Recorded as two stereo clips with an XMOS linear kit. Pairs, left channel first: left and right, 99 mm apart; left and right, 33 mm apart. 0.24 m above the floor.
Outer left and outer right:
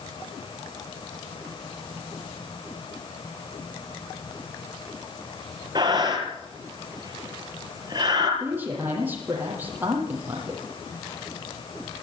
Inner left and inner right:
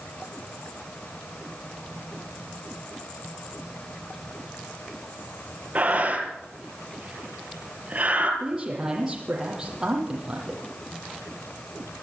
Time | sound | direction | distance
5.8 | breathing | 45° right (ahead or behind) | 5 m
8.4 | a man speaking | 20° right (ahead or behind) | 7 m